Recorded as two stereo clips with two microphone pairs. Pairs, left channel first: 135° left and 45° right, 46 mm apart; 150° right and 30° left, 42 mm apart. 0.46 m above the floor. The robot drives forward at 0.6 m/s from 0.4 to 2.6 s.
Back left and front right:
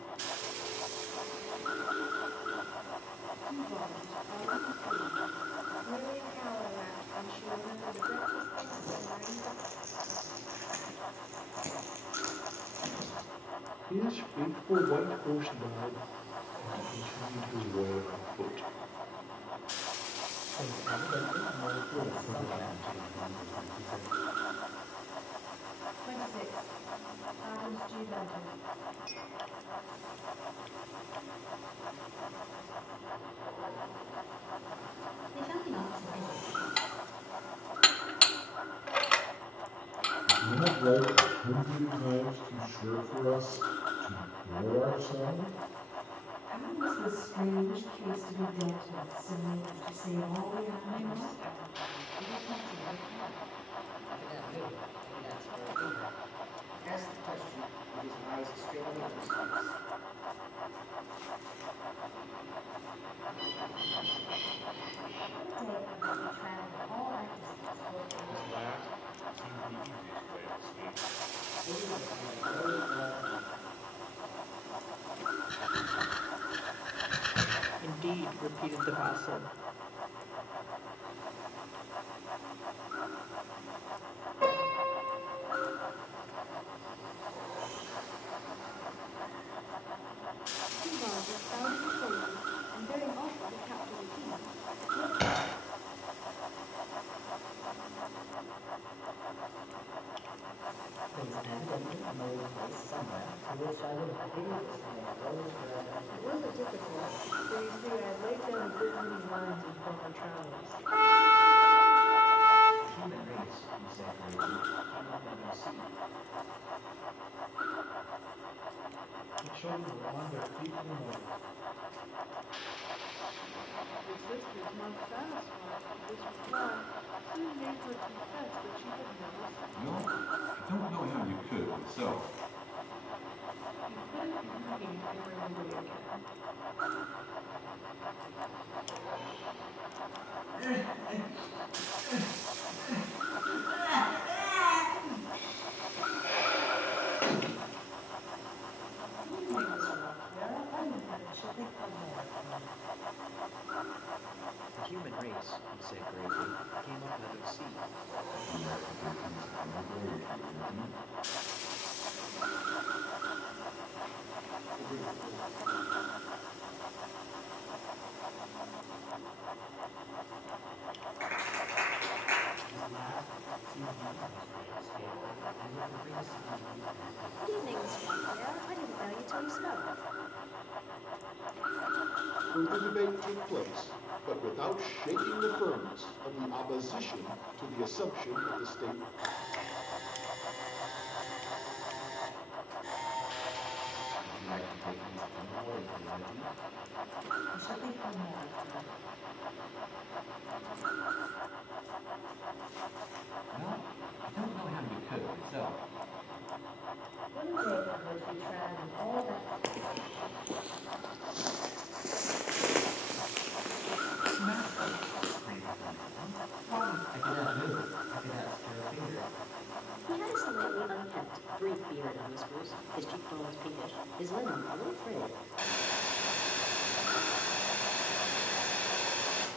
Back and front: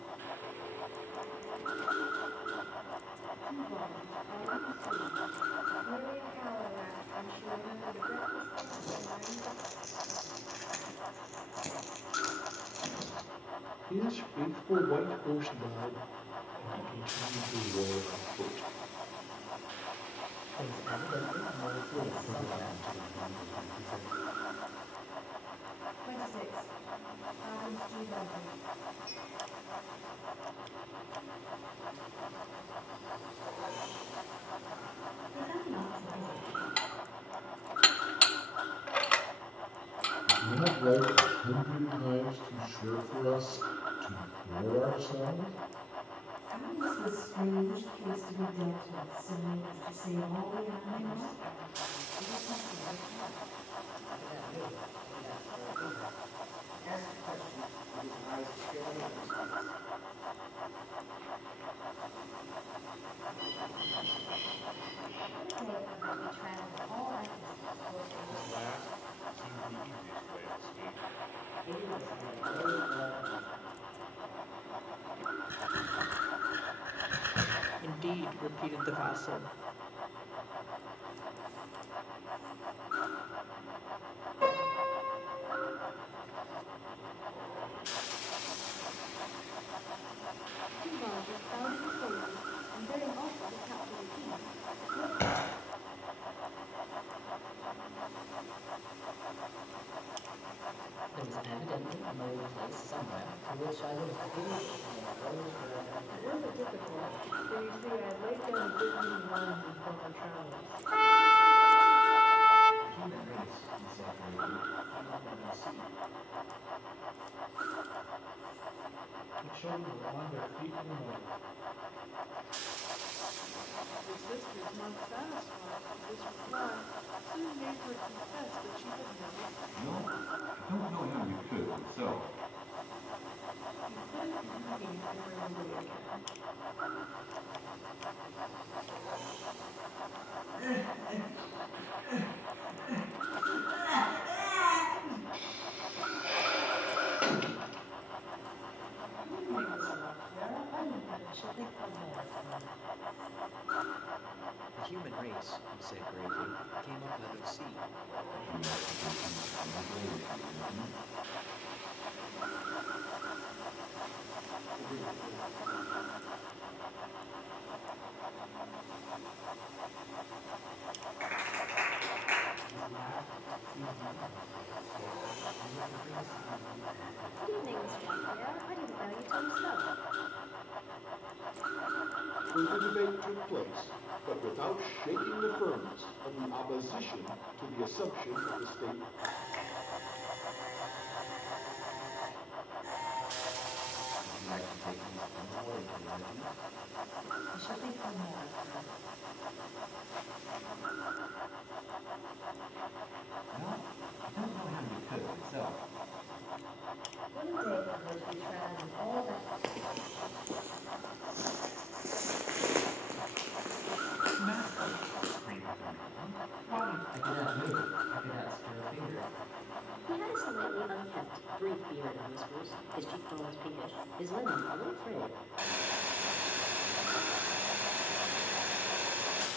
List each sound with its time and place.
3.4 s a woman speaking: 130° right, 3.5 m
5.8 s a woman speaking: 70° left, 2.0 m
8.6 s crumpling: 60° right, 2.5 m
13.9 s a man speaking: 80° right, 1.3 m
20.6 s a man speaking: straight behind, 1.5 m
21.9 s a man speaking: 165° left, 1.3 m
26.1 s a woman speaking: 155° right, 2 m
29.1 s a clink: 25° left, 7.5 m
35.3 s a woman speaking: 45° left, 2.5 m
36.8 s dishes clattering: 175° right, 0.6 m
40.3 s a man speaking: 45° right, 5 m
46.5 s a woman speaking: 15° left, 4.5 m
50.8 s a woman speaking: 130° right, 4 m
54.1 s a man speaking: 60° left, 2.5 m
56.7 s a man speaking: 35° left, 8 m
63.3 s a bird: 15° left, 5 m
65.3 s a woman speaking: 95° left, 3 m
68.3 s a man speaking: 95° right, 1.8 m
71.6 s a man speaking: 55° left, 4.5 m
75.5 s breathing: 60° left, 1.3 m
77.8 s a woman speaking: 60° right, 0.9 m
84.4 s a piano: straight ahead, 7.5 m
90.7 s a woman speaking: 170° right, 1.1 m
95.2 s a gunshot: 140° right, 1.2 m
101.1 s a man speaking: 125° left, 1.7 m
104.3 s a man speaking: 25° right, 5 m
106.1 s a woman speaking: 65° left, 1.3 m
110.9 s a trumpet: 45° right, 1.0 m
112.8 s a man speaking: 10° left, 7 m
119.4 s a man speaking: 175° right, 1.8 m
124.1 s a woman speaking: 140° left, 0.9 m
129.8 s a man speaking: 65° left, 3.5 m
133.9 s a woman speaking: 100° right, 4 m
140.6 s crying: 15° left, 4 m
145.3 s a pop: 90° left, 2.5 m
149.2 s a woman speaking: 70° left, 3.5 m
151.3 s a woman speaking: 165° left, 2 m
154.8 s a man speaking: 120° left, 0.9 m
158.3 s a man speaking: 10° right, 8.5 m
164.8 s a man speaking: straight ahead, 7.5 m
171.2 s a clap: 10° right, 6.5 m
172.7 s a man speaking: 125° right, 5.5 m
177.4 s a woman speaking: 135° right, 1.0 m
182.5 s a man speaking: 165° right, 1.3 m
189.2 s a camera shutter: 55° left, 2.5 m
194.2 s a man speaking: 150° left, 2.5 m
197.5 s a woman speaking: 150° left, 2.5 m
203.5 s a man speaking: 10° left, 2.5 m
207.3 s a woman speaking: 90° left, 2 m
209.6 s footsteps: 50° right, 0.5 m; by 215.3 s 35° left, 3 m
214.4 s a man speaking: 130° left, 2.5 m
217.1 s a man speaking: straight ahead, 3.5 m
220.1 s a woman speaking: 25° left, 1.3 m
225.6 s a hiss: 75° left, 2 m